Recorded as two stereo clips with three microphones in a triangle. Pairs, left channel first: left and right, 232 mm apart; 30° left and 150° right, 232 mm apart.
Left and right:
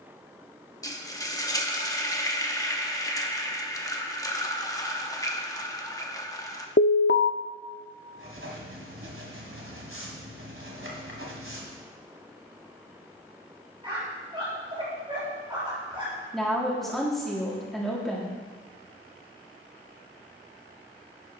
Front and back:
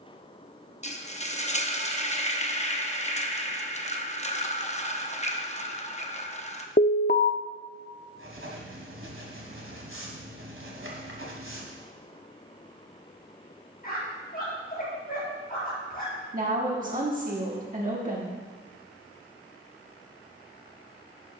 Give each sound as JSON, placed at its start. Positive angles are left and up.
{"t": 0.8, "sound": "frying", "azimuth_deg": 30, "distance_m": 0.8}
{"t": 6.8, "sound": "an alarm", "azimuth_deg": 70, "distance_m": 0.5}
{"t": 8.2, "sound": "writing", "azimuth_deg": -120, "distance_m": 1.8}
{"t": 13.8, "sound": "a squeak", "azimuth_deg": -25, "distance_m": 3.5}
{"t": 16.3, "sound": "a woman speaking", "azimuth_deg": 180, "distance_m": 1.4}